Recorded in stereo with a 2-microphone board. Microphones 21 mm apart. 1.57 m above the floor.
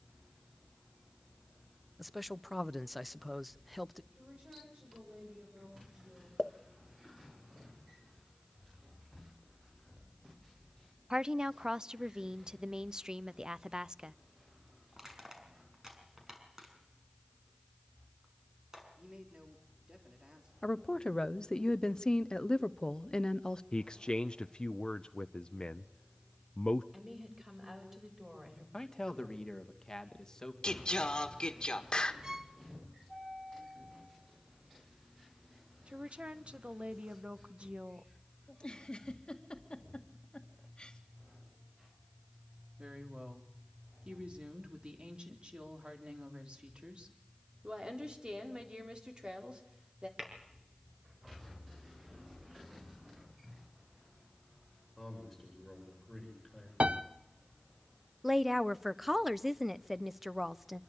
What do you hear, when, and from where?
2.0 s a man speaking: centre (ahead or behind), 0.6 m
4.1 s a woman speaking: 65° right (ahead or behind), 8 m
6.4 s a pop: 25° left (ahead or behind), 0.8 m
11.1 s a woman speaking: 40° right (ahead or behind), 0.7 m
14.9 s crushing: 20° right (ahead or behind), 5.5 m
19.0 s a man speaking: 50° right (ahead or behind), 3.5 m
20.6 s a woman speaking: 35° left (ahead or behind), 0.7 m
23.7 s a man speaking: 45° left (ahead or behind), 0.7 m
26.9 s a woman speaking: 25° right (ahead or behind), 7 m
28.7 s a man speaking: 30° left (ahead or behind), 2 m
30.6 s singing: 40° left (ahead or behind), 1.4 m
32.2 s a violin: 35° right (ahead or behind), 1.5 m
35.9 s a woman speaking: 75° right (ahead or behind), 1.6 m
38.5 s a giggle: 50° left (ahead or behind), 2 m
42.8 s a woman speaking: 60° right (ahead or behind), 3.5 m
47.6 s a woman speaking: 45° right (ahead or behind), 4 m
50.2 s tapping: 40° right (ahead or behind), 6 m
55.0 s a man speaking: 10° left (ahead or behind), 8 m
56.8 s a piano: 80° right, 1.0 m
58.2 s a woman speaking: 5° right (ahead or behind), 0.7 m